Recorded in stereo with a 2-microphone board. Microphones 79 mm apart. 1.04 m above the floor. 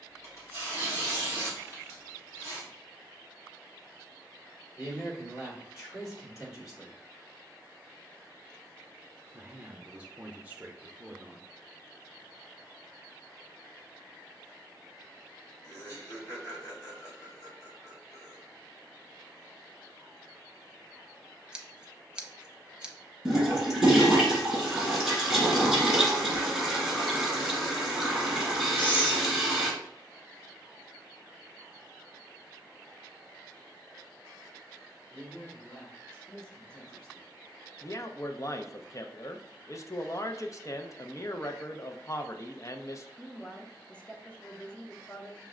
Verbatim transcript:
The American laughed Triss contemptuously. The hand was pointed straight before them. The American laughed Triss contemptuously. The outward life of Kepler is to a large extent a mere record of poverty and mis- Meanwhile, the skeptics were busy with project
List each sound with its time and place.
0.1 s tearing paper: 40° left (ahead or behind), 1.6 m
4.8 s a man speaking: 40° left (ahead or behind), 2 m
9.3 s a man speaking: 15° right (ahead or behind), 0.6 m
15.6 s laughter: 40° left (ahead or behind), 2 m
21.5 s scissors: 10° right (ahead or behind), 0.6 m
23.2 s a toilet flushing: centre (ahead or behind), 1.6 m
28.8 s breathing: 20° left (ahead or behind), 1.7 m
35.1 s a man speaking: 15° left (ahead or behind), 2.5 m
37.8 s a man speaking: 40° left (ahead or behind), 0.5 m
43.2 s a woman speaking: 15° left (ahead or behind), 0.7 m